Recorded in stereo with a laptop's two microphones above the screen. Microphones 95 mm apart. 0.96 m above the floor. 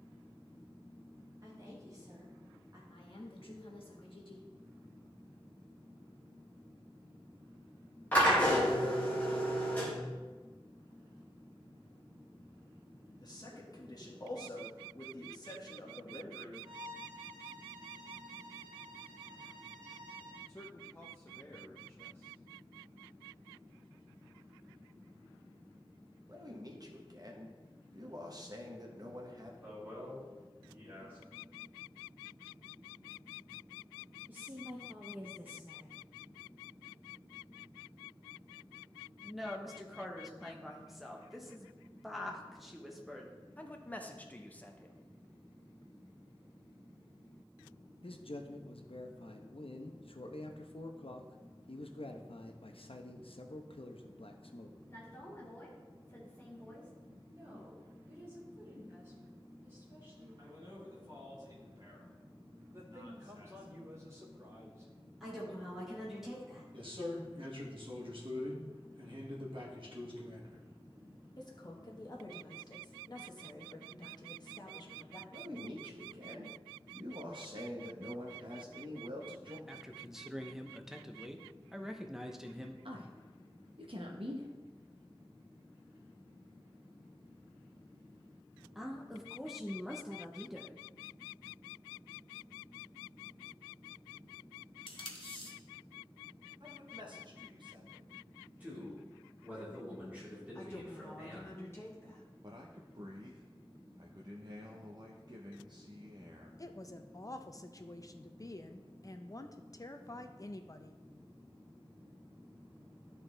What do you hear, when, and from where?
1.4 s a woman speaking: 35° right (ahead or behind), 1.5 m
2.9 s a woman speaking: 70° left (ahead or behind), 1.6 m
8.1 s a drill: 15° left (ahead or behind), 2.5 m
13.2 s a man speaking: 45° left (ahead or behind), 1.6 m
16.6 s a violin: 30° right (ahead or behind), 1.8 m
20.5 s a man speaking: 25° left (ahead or behind), 0.7 m
26.3 s a man speaking: 40° right (ahead or behind), 1.1 m
29.6 s a man speaking: 20° right (ahead or behind), 3 m
34.3 s a woman speaking: 20° right (ahead or behind), 0.6 m
39.2 s a woman speaking: centre (ahead or behind), 0.8 m
43.6 s a man speaking: 15° left (ahead or behind), 0.7 m
48.0 s a man speaking: 75° left (ahead or behind), 0.7 m
54.9 s a woman speaking: 20° left (ahead or behind), 3 m
57.3 s a woman speaking: 25° right (ahead or behind), 3 m
60.4 s a man speaking: 50° right (ahead or behind), 2.5 m
62.7 s a man speaking: 30° right (ahead or behind), 1.7 m
65.2 s a woman speaking: 5° right (ahead or behind), 2.5 m
66.7 s a man speaking: 60° right (ahead or behind), 1.7 m
71.4 s a woman speaking: 45° left (ahead or behind), 1.4 m
75.3 s a man speaking: 55° right (ahead or behind), 0.7 m
79.7 s a man speaking: 5° right (ahead or behind), 0.7 m
82.8 s a woman speaking: 65° right (ahead or behind), 0.9 m
88.8 s a woman speaking: 5° right (ahead or behind), 0.6 m
94.9 s tape being pulled: 60° left (ahead or behind), 1.5 m
96.6 s a man speaking: 55° right (ahead or behind), 1.3 m
98.6 s a man speaking: 15° right (ahead or behind), 2.5 m
100.5 s a woman speaking: 25° left (ahead or behind), 1.2 m
102.4 s a man speaking: 45° right (ahead or behind), 0.7 m
106.6 s a woman speaking: 35° left (ahead or behind), 0.5 m